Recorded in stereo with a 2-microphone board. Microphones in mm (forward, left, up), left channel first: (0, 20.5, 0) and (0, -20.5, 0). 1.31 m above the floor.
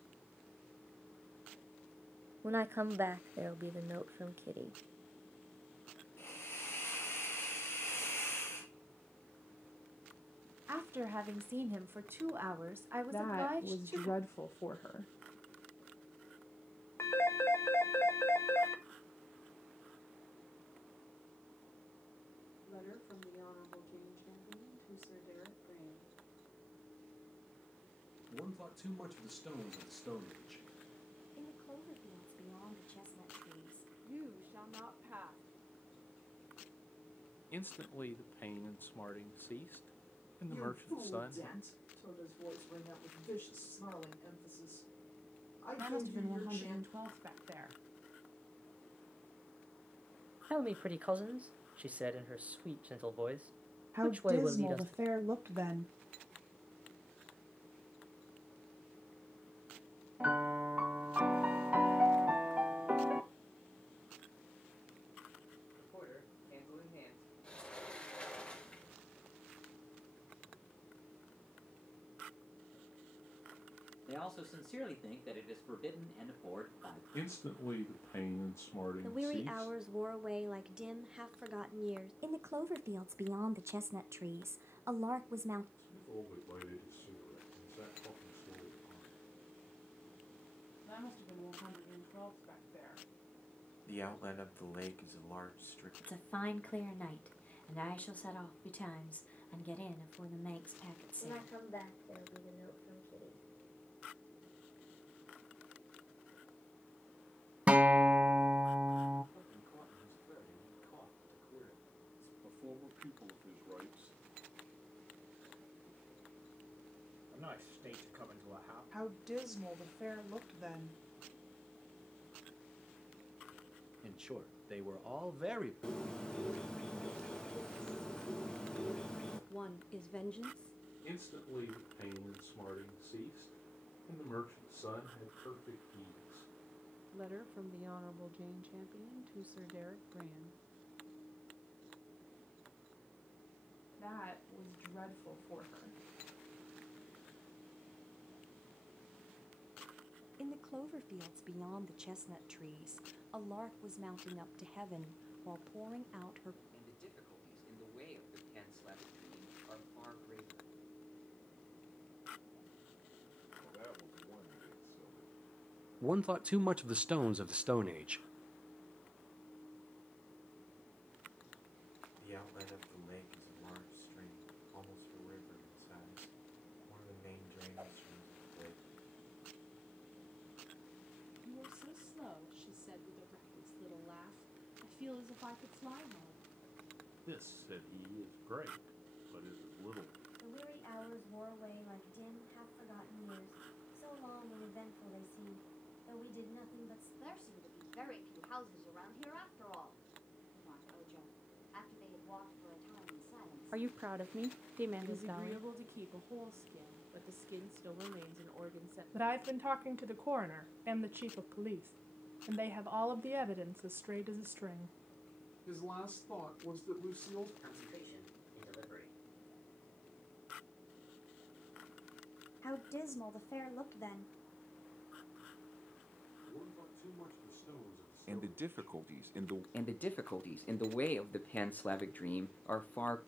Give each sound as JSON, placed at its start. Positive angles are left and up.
{"t": 2.4, "sound": "a woman speaking", "side_deg": -60, "distance_m": 0.5}
{"t": 6.2, "sound": "a hiss", "side_deg": 80, "distance_m": 2.5}
{"t": 10.7, "sound": "a woman speaking", "side_deg": -55, "distance_m": 1.2}
{"t": 13.1, "sound": "a woman speaking", "side_deg": 75, "distance_m": 0.8}
{"t": 17.0, "sound": "a phone ringing", "side_deg": 75, "distance_m": 1.1}
{"t": 22.6, "sound": "a woman speaking", "side_deg": 85, "distance_m": 4.5}
{"t": 28.3, "sound": "a man speaking", "side_deg": 5, "distance_m": 2.0}
{"t": 31.4, "sound": "a woman speaking", "side_deg": 25, "distance_m": 2.0}
{"t": 34.0, "sound": "a woman speaking", "side_deg": -50, "distance_m": 1.6}
{"t": 37.5, "sound": "a man speaking", "side_deg": 45, "distance_m": 0.7}
{"t": 40.5, "sound": "a woman speaking", "side_deg": 70, "distance_m": 4.0}
{"t": 45.8, "sound": "a woman speaking", "side_deg": -75, "distance_m": 1.7}
{"t": 50.5, "sound": "a man speaking", "side_deg": -30, "distance_m": 0.9}
{"t": 53.9, "sound": "a woman speaking", "side_deg": -70, "distance_m": 0.8}
{"t": 60.2, "sound": "a piano", "side_deg": -30, "distance_m": 1.0}
{"t": 65.8, "sound": "a man speaking", "side_deg": 80, "distance_m": 4.5}
{"t": 67.4, "sound": "a sliding door", "side_deg": 30, "distance_m": 1.4}
{"t": 74.1, "sound": "a man speaking", "side_deg": 15, "distance_m": 2.5}
{"t": 77.1, "sound": "a man speaking", "side_deg": 85, "distance_m": 1.4}
{"t": 79.0, "sound": "a woman speaking", "side_deg": -20, "distance_m": 1.1}
{"t": 82.2, "sound": "a woman speaking", "side_deg": -80, "distance_m": 0.9}
{"t": 85.8, "sound": "a man speaking", "side_deg": 85, "distance_m": 4.0}
{"t": 90.8, "sound": "a woman speaking", "side_deg": 75, "distance_m": 3.5}
{"t": 93.9, "sound": "a man speaking", "side_deg": 50, "distance_m": 1.7}
{"t": 96.0, "sound": "a woman speaking", "side_deg": 40, "distance_m": 1.6}
{"t": 101.2, "sound": "a woman speaking", "side_deg": 55, "distance_m": 5.5}
{"t": 107.7, "sound": "a guitar", "side_deg": -30, "distance_m": 1.0}
{"t": 109.3, "sound": "a man speaking", "side_deg": 75, "distance_m": 3.5}
{"t": 112.4, "sound": "a man speaking", "side_deg": -35, "distance_m": 1.9}
{"t": 117.3, "sound": "a man speaking", "side_deg": -55, "distance_m": 1.8}
{"t": 118.9, "sound": "a woman speaking", "side_deg": -5, "distance_m": 1.9}
{"t": 124.0, "sound": "a man speaking", "side_deg": -10, "distance_m": 1.0}
{"t": 125.8, "sound": "a bird", "side_deg": 20, "distance_m": 1.4}
{"t": 129.5, "sound": "a woman speaking", "side_deg": 25, "distance_m": 0.7}
{"t": 131.0, "sound": "a man speaking", "side_deg": 80, "distance_m": 3.0}
{"t": 137.1, "sound": "a woman speaking", "side_deg": -35, "distance_m": 0.9}
{"t": 144.0, "sound": "a woman speaking", "side_deg": 50, "distance_m": 1.8}
{"t": 150.4, "sound": "a woman speaking", "side_deg": -20, "distance_m": 0.8}
{"t": 156.7, "sound": "a man speaking", "side_deg": 15, "distance_m": 3.0}
{"t": 163.6, "sound": "a man speaking", "side_deg": 75, "distance_m": 6.0}
{"t": 166.0, "sound": "a man speaking", "side_deg": -25, "distance_m": 0.5}
{"t": 172.2, "sound": "a man speaking", "side_deg": 80, "distance_m": 5.5}
{"t": 177.8, "sound": "a whoosh", "side_deg": -50, "distance_m": 1.8}
{"t": 181.4, "sound": "a woman speaking", "side_deg": -15, "distance_m": 2.0}
{"t": 187.3, "sound": "a man speaking", "side_deg": -65, "distance_m": 0.8}
{"t": 190.4, "sound": "a woman speaking", "side_deg": 65, "distance_m": 7.0}
{"t": 197.2, "sound": "a woman speaking", "side_deg": 30, "distance_m": 2.5}
{"t": 203.7, "sound": "a woman speaking", "side_deg": -50, "distance_m": 0.7}
{"t": 205.0, "sound": "a woman speaking", "side_deg": -75, "distance_m": 1.0}
{"t": 209.1, "sound": "a woman speaking", "side_deg": -50, "distance_m": 1.0}
{"t": 215.7, "sound": "a woman speaking", "side_deg": 40, "distance_m": 3.0}
{"t": 217.6, "sound": "a man speaking", "side_deg": 65, "distance_m": 4.5}
{"t": 222.6, "sound": "a woman speaking", "side_deg": 85, "distance_m": 1.3}
{"t": 226.5, "sound": "a man speaking", "side_deg": 55, "distance_m": 5.0}
{"t": 228.3, "sound": "a man speaking", "side_deg": -60, "distance_m": 0.5}
{"t": 229.7, "sound": "a man speaking", "side_deg": 40, "distance_m": 0.7}